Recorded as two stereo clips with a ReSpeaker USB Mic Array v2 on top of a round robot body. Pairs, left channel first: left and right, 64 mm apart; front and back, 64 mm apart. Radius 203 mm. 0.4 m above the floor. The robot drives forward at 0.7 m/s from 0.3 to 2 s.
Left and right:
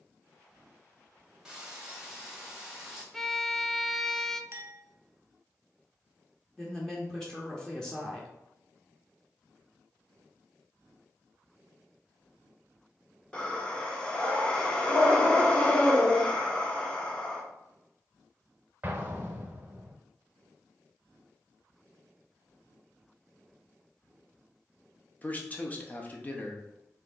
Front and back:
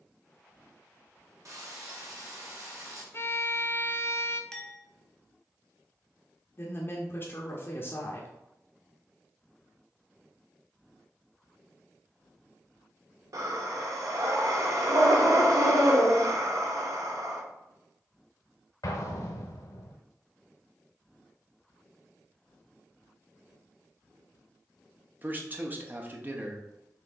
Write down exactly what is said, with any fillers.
Then the men pushed her roughly aside. First toast after dinner.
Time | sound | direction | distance
1.4 | frying | 170° right | 1.8 m
3.1 | a violin | 10° left | 0.6 m
4.5 | a clink | 70° right | 1.0 m
6.6 | a woman speaking | 10° left | 1.1 m
13.3 | breathing | 160° left | 1.1 m
18.8 | an explosion | 25° right | 0.6 m
25.2 | a man speaking | 140° left | 1.1 m